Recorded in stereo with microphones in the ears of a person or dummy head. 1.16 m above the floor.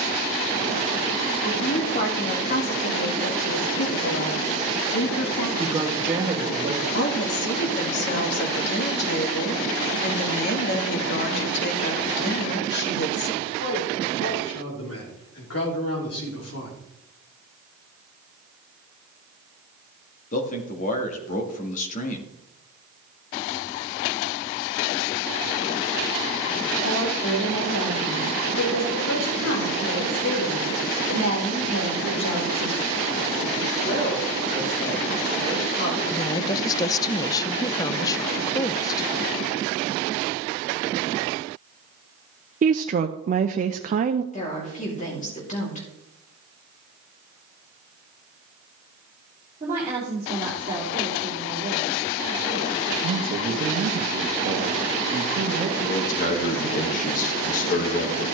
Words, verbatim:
A new partner constantly notices people. Imperfecto gênero always see themselves opportunity and the man that he brought to take opportunity she would see. Shouted the man and crowded around the seat of fun. They'll think the wires broke from the strain. Arrived at his destination, he found the shop closed. He stroked my face kindly. There are a few things that don't. For my absence will not sell ill-treating my wares. Hansel was immediately appalled. He turned out the Lord's gathering benches and started at the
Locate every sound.
1.4 s a woman speaking: 40° left (ahead or behind), 2 m; by 5.5 s 70° left (ahead or behind), 1.8 m
5.6 s a woman speaking: 30° right (ahead or behind), 2 m
6.9 s a woman speaking: 60° left (ahead or behind), 2 m
13.4 s a man speaking: 75° left (ahead or behind), 3.5 m
20.3 s a man speaking: 45° left (ahead or behind), 1.5 m
26.8 s a woman speaking: 70° left (ahead or behind), 6 m
33.8 s a woman speaking: 60° left (ahead or behind), 5.5 m
36.1 s a woman speaking: 20° left (ahead or behind), 0.5 m
42.6 s a woman speaking: 35° right (ahead or behind), 0.5 m
44.3 s a woman speaking: 40° left (ahead or behind), 3 m
49.6 s a woman speaking: 15° right (ahead or behind), 3 m
53.0 s a man speaking: 30° right (ahead or behind), 1.3 m
55.8 s a man speaking: 45° left (ahead or behind), 1.6 m